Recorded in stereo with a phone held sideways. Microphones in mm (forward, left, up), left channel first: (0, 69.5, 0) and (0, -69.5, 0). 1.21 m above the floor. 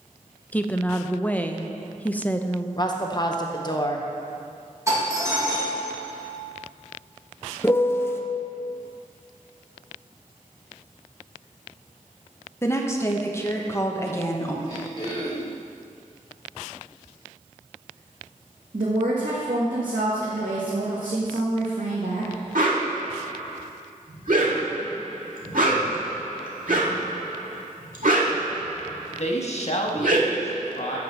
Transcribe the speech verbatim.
Keep them out of the way, he said in a... Roscoe paused at the door. The next day, the curate called again on. The words had formed themselves in ways that would sing some refrain back. They shall be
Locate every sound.
0.5 s a woman speaking: 10° left (ahead or behind), 0.6 m
2.8 s a woman speaking: 30° left (ahead or behind), 1.0 m
4.9 s a doorbell: 20° right (ahead or behind), 2.5 m
7.6 s a piano: 15° left (ahead or behind), 0.6 m
12.6 s a woman speaking: 20° left (ahead or behind), 1.0 m
14.7 s throat clearing: 30° left (ahead or behind), 2.5 m
18.7 s a woman speaking: 80° right, 1.7 m
22.6 s a whoosh: 75° right (ahead or behind), 1.7 m
29.2 s a woman speaking: 50° left (ahead or behind), 1.4 m